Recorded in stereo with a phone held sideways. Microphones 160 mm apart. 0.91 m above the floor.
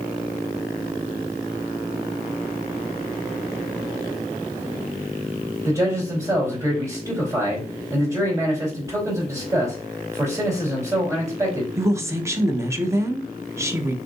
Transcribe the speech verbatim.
The judges themselves appeared to be stupefied, and the jury manifested tokens of disgust for cynicism so unexpected. You will sanction the measure, then? She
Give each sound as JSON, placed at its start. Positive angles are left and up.
{"t": 5.7, "sound": "a man speaking", "side_deg": -25, "distance_m": 3.0}
{"t": 11.8, "sound": "a woman speaking", "side_deg": -20, "distance_m": 0.6}